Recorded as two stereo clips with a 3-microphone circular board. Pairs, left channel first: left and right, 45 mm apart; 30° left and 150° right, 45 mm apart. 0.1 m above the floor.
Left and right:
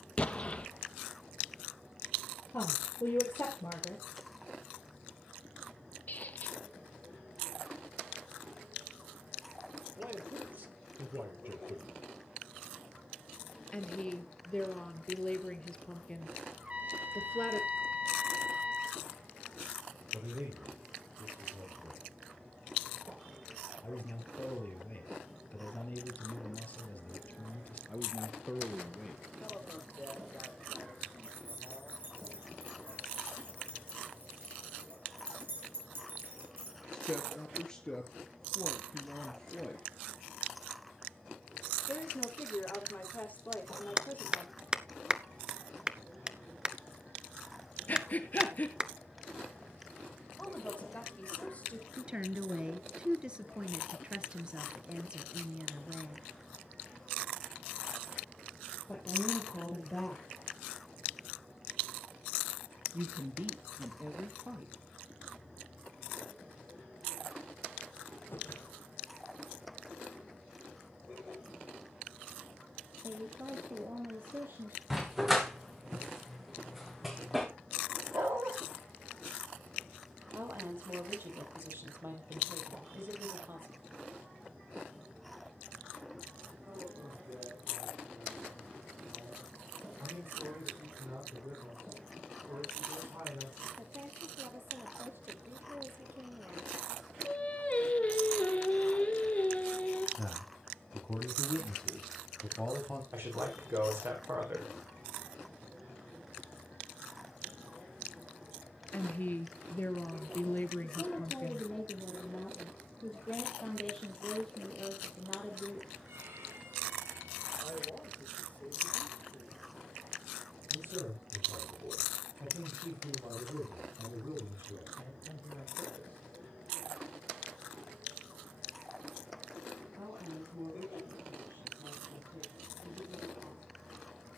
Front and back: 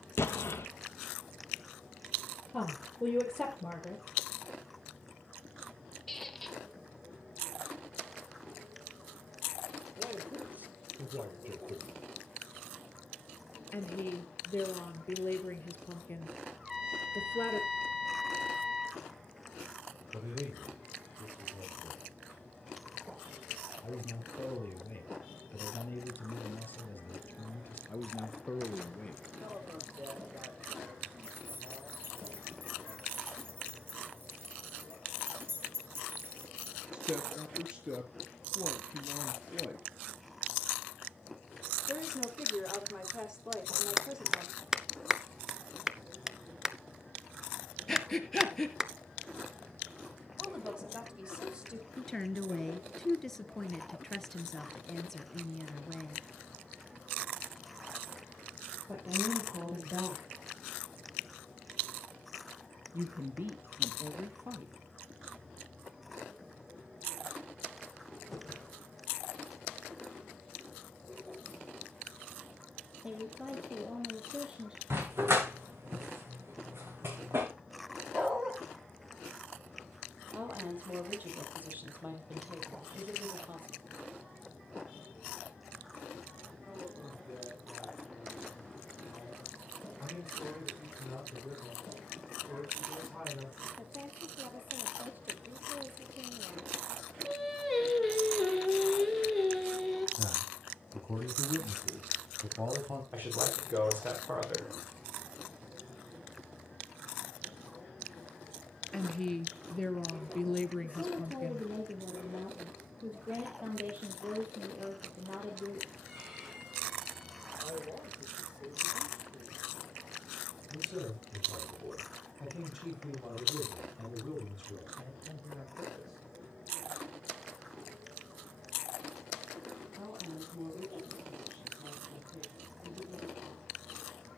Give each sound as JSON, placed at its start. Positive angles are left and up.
{"t": 0.2, "sound": "an explosion", "azimuth_deg": 30, "distance_m": 0.9}
{"t": 2.5, "sound": "a woman speaking", "azimuth_deg": 115, "distance_m": 3.0}
{"t": 6.1, "sound": "a squeak", "azimuth_deg": 115, "distance_m": 1.0}
{"t": 10.0, "sound": "a man speaking", "azimuth_deg": -110, "distance_m": 3.0}
{"t": 13.7, "sound": "a woman speaking", "azimuth_deg": 30, "distance_m": 1.7}
{"t": 16.6, "sound": "a trumpet", "azimuth_deg": -90, "distance_m": 1.9}
{"t": 20.1, "sound": "a man speaking", "azimuth_deg": -120, "distance_m": 5.0}
{"t": 23.8, "sound": "a man speaking", "azimuth_deg": 55, "distance_m": 2.5}
{"t": 27.9, "sound": "a man speaking", "azimuth_deg": 5, "distance_m": 1.2}
{"t": 29.3, "sound": "a man speaking", "azimuth_deg": 160, "distance_m": 4.5}
{"t": 31.2, "sound": "keys jangling", "azimuth_deg": -120, "distance_m": 4.0}
{"t": 36.9, "sound": "a woman speaking", "azimuth_deg": 155, "distance_m": 1.8}
{"t": 41.9, "sound": "a woman speaking", "azimuth_deg": 135, "distance_m": 4.5}
{"t": 43.5, "sound": "a clap", "azimuth_deg": -95, "distance_m": 0.9}
{"t": 47.9, "sound": "breathing", "azimuth_deg": 110, "distance_m": 2.0}
{"t": 50.4, "sound": "a woman speaking", "azimuth_deg": 145, "distance_m": 4.5}
{"t": 52.0, "sound": "a woman speaking", "azimuth_deg": -50, "distance_m": 1.2}
{"t": 58.9, "sound": "a woman speaking", "azimuth_deg": 155, "distance_m": 3.5}
{"t": 62.9, "sound": "a woman speaking", "azimuth_deg": -130, "distance_m": 2.0}
{"t": 68.3, "sound": "a whoosh", "azimuth_deg": 115, "distance_m": 2.5}
{"t": 73.0, "sound": "a woman speaking", "azimuth_deg": -85, "distance_m": 3.0}
{"t": 74.9, "sound": "a dog barking", "azimuth_deg": -175, "distance_m": 3.0}
{"t": 78.1, "sound": "a dog barking", "azimuth_deg": -85, "distance_m": 7.5}
{"t": 80.3, "sound": "a woman speaking", "azimuth_deg": -105, "distance_m": 4.0}
{"t": 86.5, "sound": "a man speaking", "azimuth_deg": -75, "distance_m": 5.0}
{"t": 90.0, "sound": "a man speaking", "azimuth_deg": -80, "distance_m": 8.5}
{"t": 93.8, "sound": "a woman speaking", "azimuth_deg": -110, "distance_m": 3.0}
{"t": 97.2, "sound": "singing", "azimuth_deg": 120, "distance_m": 2.0}
{"t": 100.2, "sound": "a man speaking", "azimuth_deg": 170, "distance_m": 5.0}
{"t": 103.1, "sound": "a man speaking", "azimuth_deg": -110, "distance_m": 5.5}
{"t": 108.9, "sound": "a woman speaking", "azimuth_deg": 105, "distance_m": 1.7}
{"t": 110.8, "sound": "a woman speaking", "azimuth_deg": 160, "distance_m": 3.0}
{"t": 116.0, "sound": "a violin", "azimuth_deg": -75, "distance_m": 9.0}
{"t": 117.6, "sound": "a man speaking", "azimuth_deg": 140, "distance_m": 5.5}
{"t": 120.7, "sound": "a man speaking", "azimuth_deg": -75, "distance_m": 8.0}
{"t": 125.0, "sound": "a man speaking", "azimuth_deg": 135, "distance_m": 5.0}
{"t": 129.9, "sound": "a woman speaking", "azimuth_deg": -105, "distance_m": 9.0}